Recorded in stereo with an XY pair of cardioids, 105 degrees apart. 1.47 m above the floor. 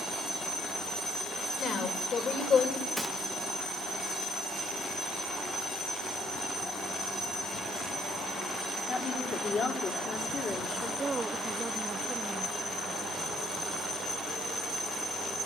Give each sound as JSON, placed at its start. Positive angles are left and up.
{"t": 1.6, "sound": "a woman speaking", "azimuth_deg": 55, "distance_m": 6.5}
{"t": 3.0, "sound": "a gunshot", "azimuth_deg": -5, "distance_m": 1.4}
{"t": 8.9, "sound": "a woman speaking", "azimuth_deg": 40, "distance_m": 5.0}
{"t": 11.0, "sound": "a woman speaking", "azimuth_deg": -25, "distance_m": 0.8}